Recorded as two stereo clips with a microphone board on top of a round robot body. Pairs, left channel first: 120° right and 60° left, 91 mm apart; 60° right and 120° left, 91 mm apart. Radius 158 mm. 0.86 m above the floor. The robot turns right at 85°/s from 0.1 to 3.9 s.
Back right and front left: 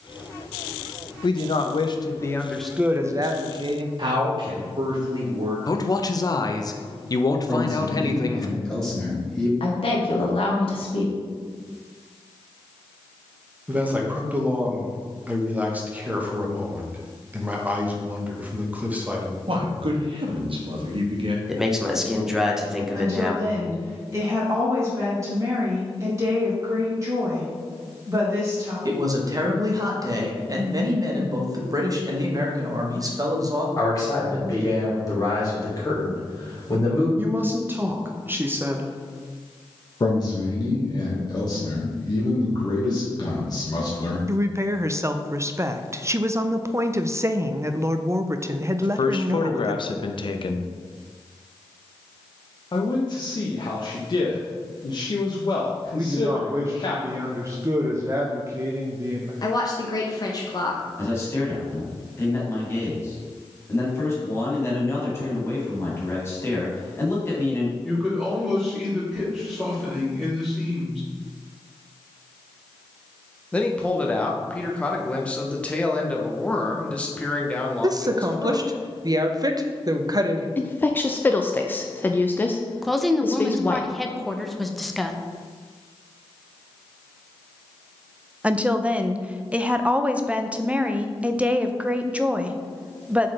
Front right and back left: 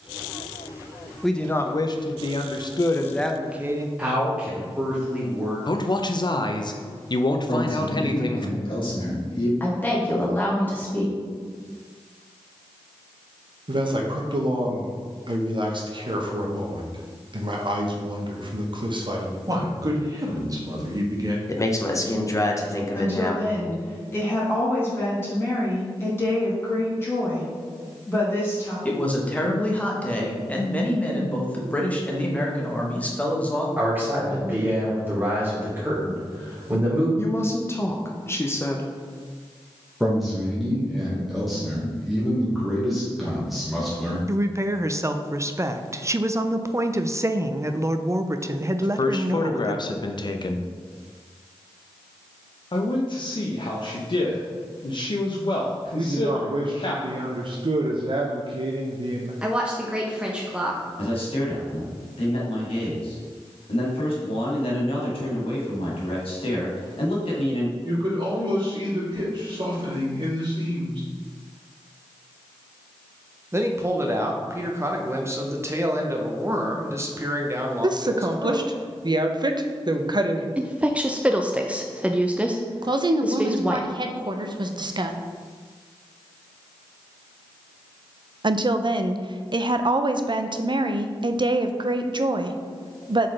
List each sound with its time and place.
1.2 s a man speaking: 150° right, 0.8 m; by 3.9 s 75° left, 0.8 m
4.0 s a man speaking: 45° left, 1.3 m
5.7 s a man speaking: 85° right, 0.9 m
7.5 s a man speaking: 35° right, 2.5 m
9.6 s a woman speaking: 130° right, 1.7 m
13.7 s a man speaking: 130° left, 1.2 m
19.5 s a man speaking: 70° left, 1.5 m
21.5 s a man speaking: 20° right, 1.2 m
22.9 s a woman speaking: 5° left, 2.5 m
28.9 s a woman speaking: 15° left, 1.2 m
33.8 s a man speaking: 170° right, 2.5 m
37.2 s a woman speaking: 5° right, 0.7 m
40.0 s a man speaking: 150° right, 1.6 m
44.3 s a woman speaking: 90° left, 0.6 m
48.8 s a man speaking: 95° right, 0.7 m
52.7 s a man speaking: 85° right, 0.9 m
56.0 s a man speaking: 115° left, 0.7 m
59.4 s a woman speaking: 160° right, 1.0 m
61.0 s a man speaking: 60° right, 2.5 m
67.8 s a man speaking: 150° left, 3 m
73.5 s a man speaking: 170° left, 0.9 m
77.8 s a woman speaking: 95° left, 0.8 m
80.6 s a woman speaking: 175° right, 0.6 m
82.8 s a woman speaking: 150° left, 0.7 m
88.4 s a woman speaking: 135° left, 0.6 m